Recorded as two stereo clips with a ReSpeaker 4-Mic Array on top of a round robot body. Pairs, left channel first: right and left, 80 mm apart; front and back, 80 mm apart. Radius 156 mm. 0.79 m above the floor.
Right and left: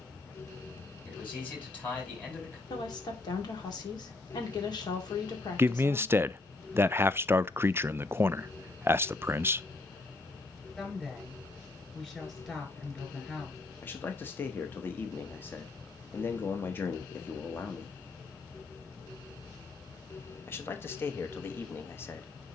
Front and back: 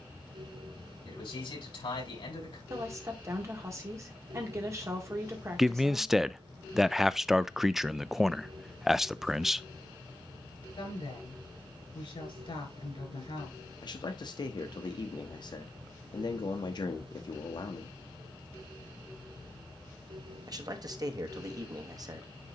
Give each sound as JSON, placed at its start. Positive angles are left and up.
{"t": 1.1, "sound": "a man speaking", "azimuth_deg": -20, "distance_m": 6.0}
{"t": 2.7, "sound": "a woman speaking", "azimuth_deg": -125, "distance_m": 2.0}
{"t": 5.6, "sound": "a man speaking", "azimuth_deg": 100, "distance_m": 0.5}
{"t": 10.8, "sound": "a woman speaking", "azimuth_deg": -10, "distance_m": 5.0}
{"t": 13.8, "sound": "a man speaking", "azimuth_deg": -25, "distance_m": 0.9}
{"t": 20.5, "sound": "a man speaking", "azimuth_deg": -150, "distance_m": 1.3}